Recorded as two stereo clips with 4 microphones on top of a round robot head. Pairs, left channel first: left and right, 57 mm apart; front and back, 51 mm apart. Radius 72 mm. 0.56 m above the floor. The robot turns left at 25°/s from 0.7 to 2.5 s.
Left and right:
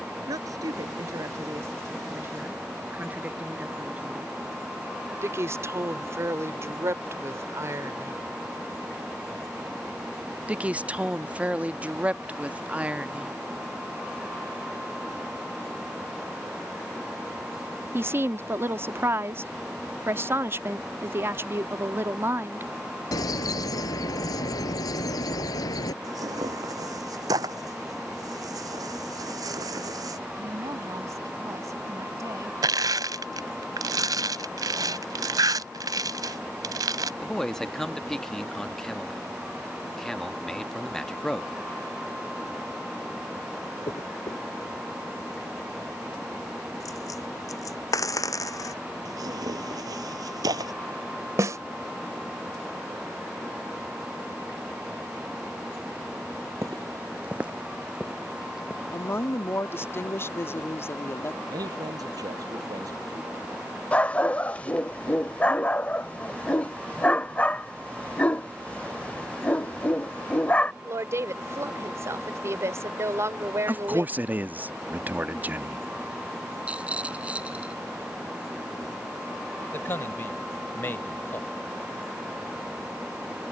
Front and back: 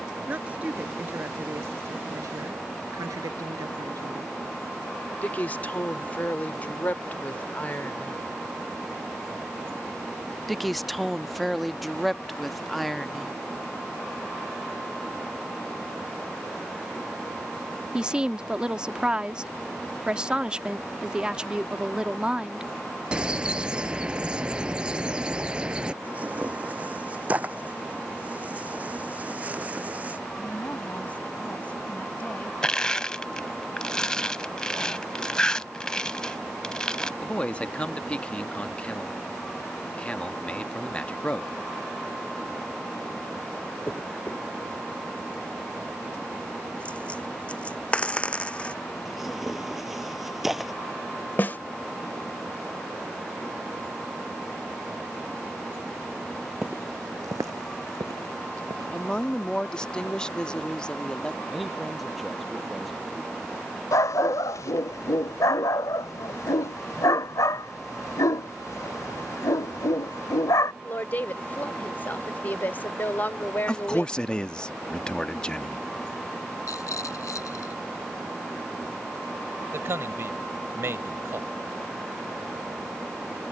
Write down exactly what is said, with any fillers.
Not stupid, interrupted the Assistant Commissioner, contradicting Deputy Bond. Dickie's tone fairly dripped with irony. Dickie's tone fairly dripped with irony. He seemed but little surprised, for astonishment is the attribute of a little mind. The boys had come to Peking on camelback, a camel made from the magic robe. Among the more distinguished visitors that we elect, many friends of Chet's were friends of Lord David flung himself into the abyss of no longer wearing a wig. Of course it is, retorted Jenny. The cunning being made him cold.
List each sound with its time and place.
0.3 s a woman speaking: 110° right; by 4.3 s 155° right
5.2 s a woman speaking: 55° right
10.5 s a woman speaking: 85° right
17.9 s a woman speaking: 110° right
23.1 s a bird: 110° left
26.0 s tearing paper: 110° right
30.4 s a woman speaking: 60° right
32.6 s crushing: 75° right
37.2 s a man speaking: 20° left
43.9 s a dropped coin: 70° left
49.0 s tearing paper: 90° right
51.4 s a snare drum: 55° right
56.6 s footsteps: 95° right; by 59.9 s 175° right
58.9 s a woman speaking: 70° left
61.5 s a man speaking: 90° right
63.9 s a dog barking: 20° left
70.8 s a woman speaking: 55° right
73.7 s a man speaking: 55° right
76.7 s a rattle: 20° right
79.7 s a man speaking: 145° left